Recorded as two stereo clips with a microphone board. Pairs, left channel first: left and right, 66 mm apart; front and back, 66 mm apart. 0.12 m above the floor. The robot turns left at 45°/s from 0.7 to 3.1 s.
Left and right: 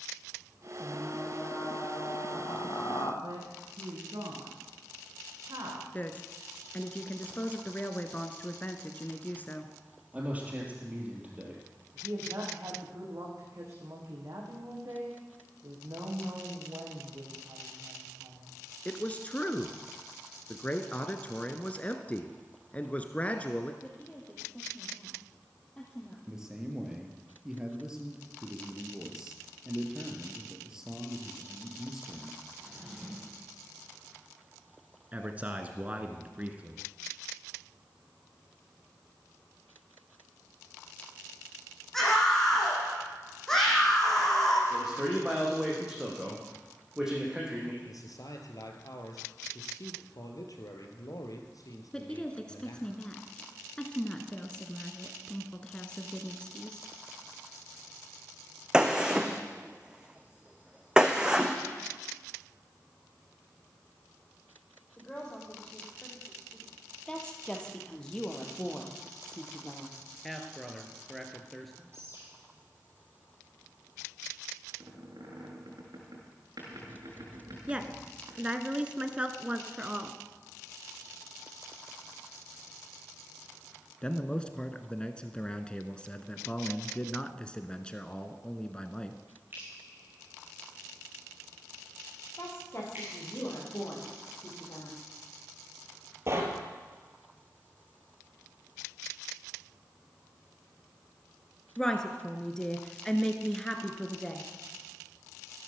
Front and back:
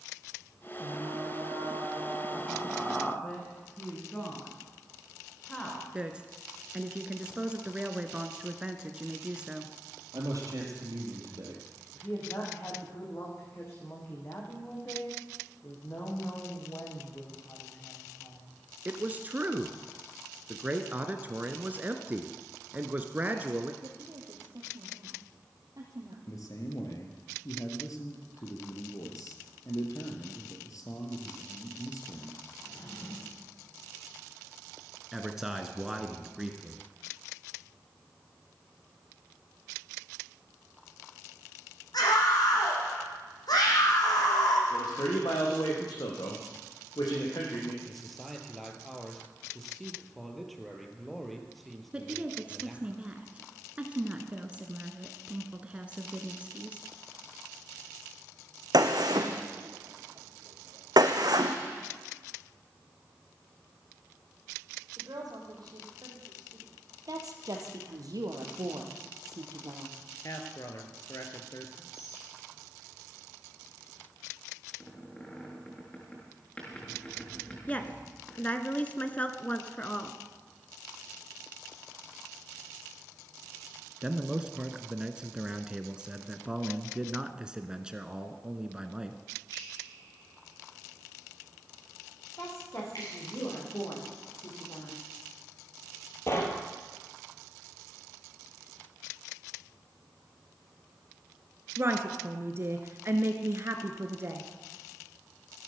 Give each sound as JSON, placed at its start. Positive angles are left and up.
{"t": 0.8, "sound": "frying", "azimuth_deg": -170, "distance_m": 4.5}
{"t": 3.2, "sound": "a woman speaking", "azimuth_deg": -75, "distance_m": 7.5}
{"t": 5.9, "sound": "a woman speaking", "azimuth_deg": 120, "distance_m": 1.4}
{"t": 10.1, "sound": "a man speaking", "azimuth_deg": -155, "distance_m": 3.5}
{"t": 11.9, "sound": "a woman speaking", "azimuth_deg": -50, "distance_m": 6.5}
{"t": 18.9, "sound": "a man speaking", "azimuth_deg": 140, "distance_m": 1.2}
{"t": 23.8, "sound": "a woman speaking", "azimuth_deg": 160, "distance_m": 3.5}
{"t": 26.3, "sound": "a man speaking", "azimuth_deg": -10, "distance_m": 3.0}
{"t": 32.5, "sound": "a drawer", "azimuth_deg": -15, "distance_m": 9.0}
{"t": 35.1, "sound": "a man speaking", "azimuth_deg": -105, "distance_m": 1.6}
{"t": 41.9, "sound": "a scream", "azimuth_deg": 5, "distance_m": 6.5}
{"t": 44.7, "sound": "a man speaking", "azimuth_deg": -10, "distance_m": 6.0}
{"t": 47.9, "sound": "a man speaking", "azimuth_deg": 85, "distance_m": 3.0}
{"t": 51.9, "sound": "a woman speaking", "azimuth_deg": 145, "distance_m": 1.4}
{"t": 58.7, "sound": "a gunshot", "azimuth_deg": -165, "distance_m": 1.5}
{"t": 65.0, "sound": "a woman speaking", "azimuth_deg": 165, "distance_m": 5.5}
{"t": 67.1, "sound": "a woman speaking", "azimuth_deg": 165, "distance_m": 3.0}
{"t": 70.2, "sound": "a man speaking", "azimuth_deg": 5, "distance_m": 2.5}
{"t": 71.9, "sound": "a bird", "azimuth_deg": -45, "distance_m": 6.0}
{"t": 74.7, "sound": "a squeak", "azimuth_deg": -75, "distance_m": 7.5}
{"t": 77.7, "sound": "a woman speaking", "azimuth_deg": -40, "distance_m": 1.2}
{"t": 84.0, "sound": "a man speaking", "azimuth_deg": 130, "distance_m": 1.1}
{"t": 89.5, "sound": "dripping", "azimuth_deg": -30, "distance_m": 6.0}
{"t": 92.4, "sound": "a woman speaking", "azimuth_deg": 40, "distance_m": 7.5}
{"t": 96.3, "sound": "knocking", "azimuth_deg": -45, "distance_m": 2.5}
{"t": 101.8, "sound": "a woman speaking", "azimuth_deg": 165, "distance_m": 1.7}